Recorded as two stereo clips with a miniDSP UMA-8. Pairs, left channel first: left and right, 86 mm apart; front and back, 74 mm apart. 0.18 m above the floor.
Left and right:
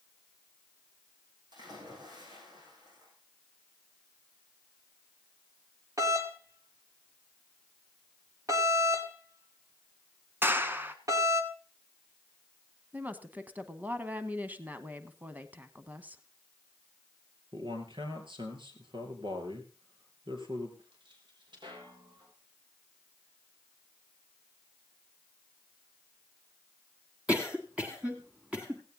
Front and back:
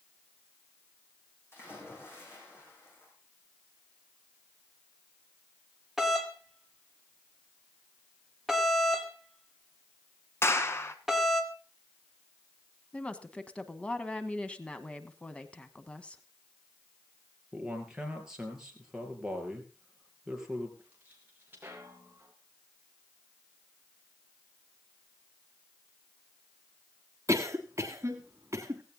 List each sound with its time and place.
1.5 s a splash: 55° right, 8.5 m
6.0 s a doorbell: 90° right, 2.5 m
10.4 s a clap: 35° right, 1.4 m
12.9 s a woman speaking: 55° right, 1.1 m
17.5 s a man speaking: 100° right, 4.5 m
20.8 s footsteps: 110° right, 4 m; by 22.3 s 120° right, 5 m
27.3 s a cough: 160° right, 1.6 m